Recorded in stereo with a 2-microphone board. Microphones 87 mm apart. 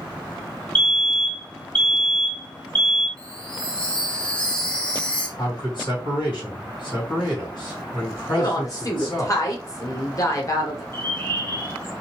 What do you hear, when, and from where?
0.8 s a fire alarm: 10° left (ahead or behind), 1.5 m
3.2 s a chime: 10° left (ahead or behind), 0.6 m
5.4 s a man speaking: 60° left (ahead or behind), 1.8 m
8.4 s a woman speaking: 40° left (ahead or behind), 1.1 m
10.9 s a bird: 25° left (ahead or behind), 0.8 m